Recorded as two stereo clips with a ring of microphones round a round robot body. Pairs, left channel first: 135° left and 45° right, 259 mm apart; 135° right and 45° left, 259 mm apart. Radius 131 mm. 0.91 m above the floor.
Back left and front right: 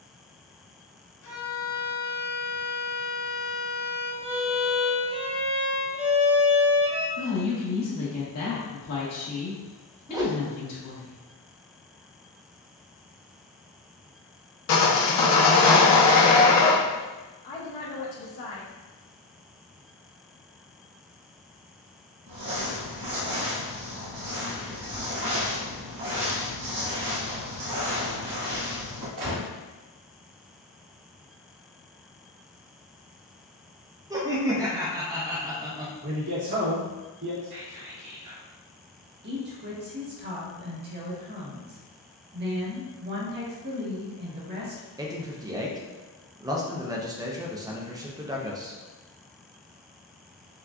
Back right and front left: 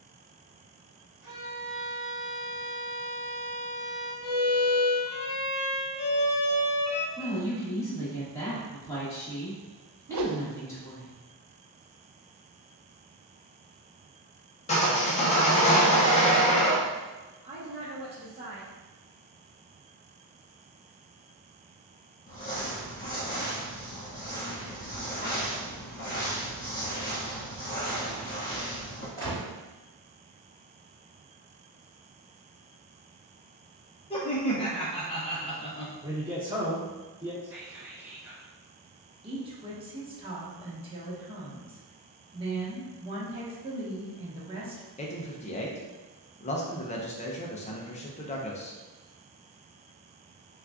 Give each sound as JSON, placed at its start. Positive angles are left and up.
{"t": 1.2, "sound": "a violin", "azimuth_deg": 120, "distance_m": 1.8}
{"t": 4.2, "sound": "a violin", "azimuth_deg": -115, "distance_m": 0.6}
{"t": 7.2, "sound": "a woman speaking", "azimuth_deg": 150, "distance_m": 1.6}
{"t": 10.1, "sound": "a whoosh", "azimuth_deg": 30, "distance_m": 0.5}
{"t": 14.7, "sound": "sawing", "azimuth_deg": 160, "distance_m": 0.9}
{"t": 17.4, "sound": "a woman speaking", "azimuth_deg": 115, "distance_m": 1.0}
{"t": 22.3, "sound": "crumpling", "azimuth_deg": -75, "distance_m": 1.5}
{"t": 29.2, "sound": "a gunshot", "azimuth_deg": -60, "distance_m": 2.0}
{"t": 34.1, "sound": "laughter", "azimuth_deg": -100, "distance_m": 0.7}
{"t": 36.0, "sound": "a man speaking", "azimuth_deg": -30, "distance_m": 2.0}
{"t": 37.4, "sound": "whispering", "azimuth_deg": -35, "distance_m": 1.0}
{"t": 39.2, "sound": "a woman speaking", "azimuth_deg": -15, "distance_m": 1.1}
{"t": 45.0, "sound": "a man speaking", "azimuth_deg": -105, "distance_m": 0.5}